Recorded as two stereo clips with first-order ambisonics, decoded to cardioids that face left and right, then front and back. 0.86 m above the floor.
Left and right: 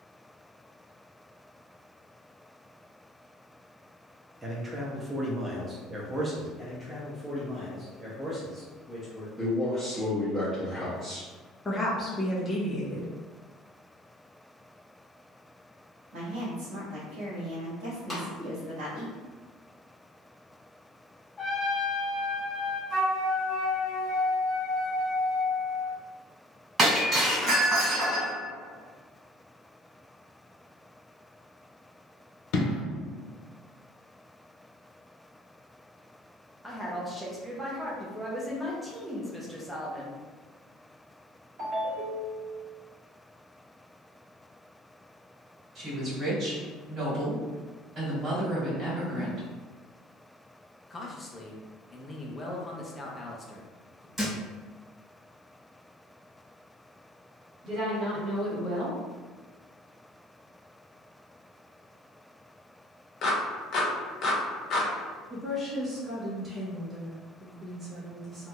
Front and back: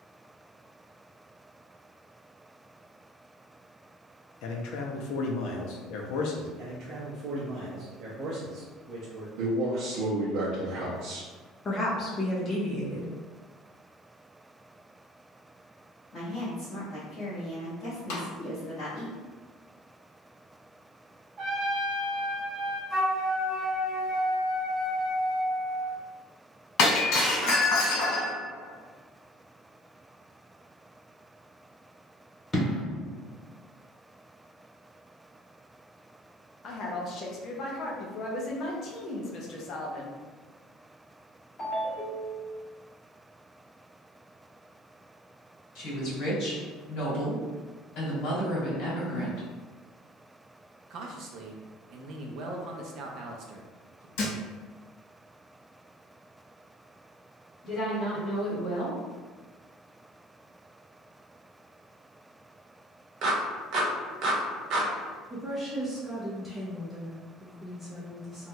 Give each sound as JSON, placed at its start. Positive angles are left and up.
{"t": 4.4, "sound": "a man speaking", "azimuth_deg": -15, "distance_m": 0.6}
{"t": 6.6, "sound": "a man speaking", "azimuth_deg": 175, "distance_m": 0.7}
{"t": 9.4, "sound": "a man speaking", "azimuth_deg": 180, "distance_m": 0.7}
{"t": 11.7, "sound": "a woman speaking", "azimuth_deg": 25, "distance_m": 0.6}
{"t": 16.1, "sound": "a woman speaking", "azimuth_deg": -60, "distance_m": 1.5}
{"t": 18.1, "sound": "a snare drum", "azimuth_deg": 10, "distance_m": 0.7}
{"t": 21.4, "sound": "a trumpet", "azimuth_deg": 155, "distance_m": 1.1}
{"t": 22.9, "sound": "a flute", "azimuth_deg": -80, "distance_m": 1.4}
{"t": 26.8, "sound": "breaking glass", "azimuth_deg": -25, "distance_m": 1.8}
{"t": 32.5, "sound": "an explosion", "azimuth_deg": 75, "distance_m": 1.1}
{"t": 36.6, "sound": "a woman speaking", "azimuth_deg": -5, "distance_m": 0.5}
{"t": 41.6, "sound": "a ringtone", "azimuth_deg": -55, "distance_m": 1.3}
{"t": 45.8, "sound": "a woman speaking", "azimuth_deg": -25, "distance_m": 1.6}
{"t": 50.9, "sound": "a man speaking", "azimuth_deg": 160, "distance_m": 0.5}
{"t": 54.2, "sound": "a thud", "azimuth_deg": 0, "distance_m": 1.2}
{"t": 57.6, "sound": "a woman speaking", "azimuth_deg": -60, "distance_m": 1.7}
{"t": 63.2, "sound": "a clap", "azimuth_deg": 140, "distance_m": 0.8}
{"t": 65.3, "sound": "a woman speaking", "azimuth_deg": -110, "distance_m": 0.9}